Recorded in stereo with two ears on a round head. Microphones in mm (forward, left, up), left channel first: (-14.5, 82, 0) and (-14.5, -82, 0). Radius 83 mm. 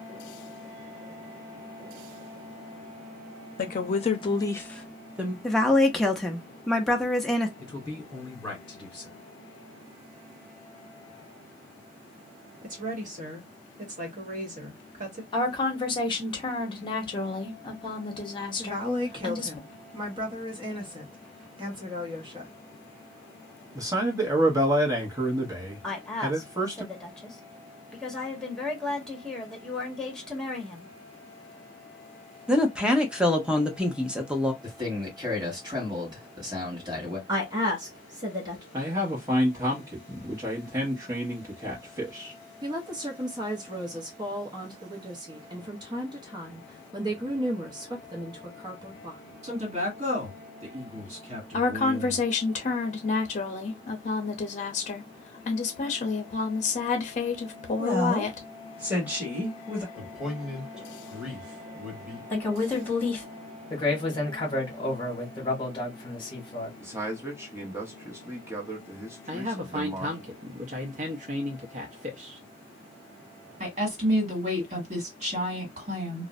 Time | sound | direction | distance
3.6 | a woman speaking | 55° left (ahead or behind) | 0.7 m
5.4 | a woman speaking | centre (ahead or behind) | 0.5 m
7.6 | a man speaking | 15° left (ahead or behind) | 1.4 m
12.6 | a woman speaking | 45° right (ahead or behind) | 1.2 m
15.3 | a woman speaking | 30° left (ahead or behind) | 0.9 m
18.6 | a woman speaking | 30° right (ahead or behind) | 1.0 m
23.8 | a man speaking | 20° right (ahead or behind) | 0.9 m
25.8 | a woman speaking | 5° left (ahead or behind) | 1.2 m
32.5 | a woman speaking | 5° right (ahead or behind) | 0.7 m
34.6 | a man speaking | 25° right (ahead or behind) | 1.3 m
37.3 | a woman speaking | 25° right (ahead or behind) | 1.4 m
38.7 | a man speaking | 20° right (ahead or behind) | 1.0 m
42.6 | a woman speaking | 25° right (ahead or behind) | 0.7 m
49.4 | a man speaking | 40° right (ahead or behind) | 1.9 m
51.5 | a woman speaking | 40° left (ahead or behind) | 0.7 m
57.8 | a woman speaking | 10° right (ahead or behind) | 1.6 m
60.0 | a man speaking | 5° right (ahead or behind) | 1.6 m
62.3 | a woman speaking | 10° left (ahead or behind) | 1.3 m
63.7 | a man speaking | 30° left (ahead or behind) | 1.1 m
66.8 | a man speaking | 15° right (ahead or behind) | 0.7 m
69.3 | a man speaking | 45° right (ahead or behind) | 0.6 m
73.6 | a woman speaking | 40° right (ahead or behind) | 1.8 m